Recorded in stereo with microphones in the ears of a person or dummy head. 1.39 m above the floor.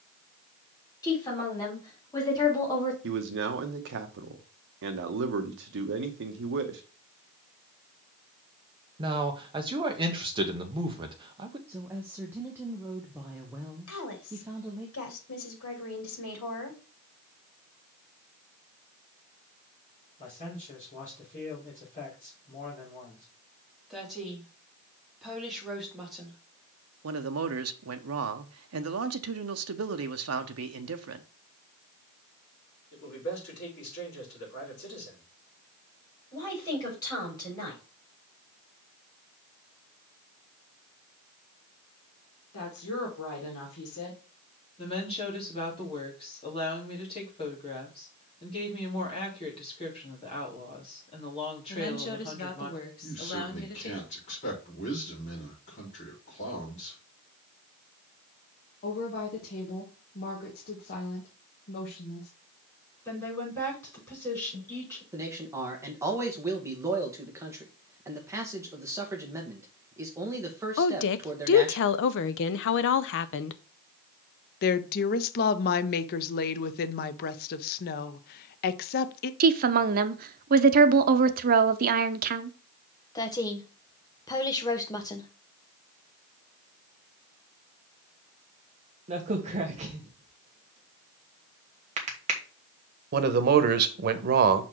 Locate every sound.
1.0 s a woman speaking: 20° left (ahead or behind), 4 m; by 2.9 s 15° left (ahead or behind), 2 m
3.0 s a man speaking: 65° right (ahead or behind), 1.0 m
9.0 s a man speaking: 25° right (ahead or behind), 1.1 m
11.7 s a woman speaking: 10° right (ahead or behind), 1.0 m
13.9 s a woman speaking: 75° left (ahead or behind), 2.5 m
20.2 s a man speaking: 40° left (ahead or behind), 3.5 m
23.9 s a woman speaking: 5° right (ahead or behind), 2.5 m
27.0 s a man speaking: 80° right, 0.8 m
32.9 s a man speaking: 50° left (ahead or behind), 4.5 m
36.3 s a woman speaking: 15° left (ahead or behind), 5 m
42.5 s a woman speaking: 80° left, 2 m
44.8 s a woman speaking: 30° left (ahead or behind), 3 m
51.7 s a woman speaking: 50° left (ahead or behind), 1.9 m
53.0 s a man speaking: 35° left (ahead or behind), 4 m
58.8 s a woman speaking: 45° left (ahead or behind), 1.7 m
63.0 s a woman speaking: 10° left (ahead or behind), 5 m
65.1 s a man speaking: 15° right (ahead or behind), 1.6 m
70.8 s a woman speaking: 60° left (ahead or behind), 0.5 m
74.6 s a woman speaking: 55° left (ahead or behind), 0.6 m
79.4 s a woman speaking: 50° right (ahead or behind), 0.7 m
83.2 s a woman speaking: 15° left (ahead or behind), 1.1 m
89.1 s a crack: 35° right (ahead or behind), 1.3 m
93.1 s a man speaking: 55° right (ahead or behind), 0.9 m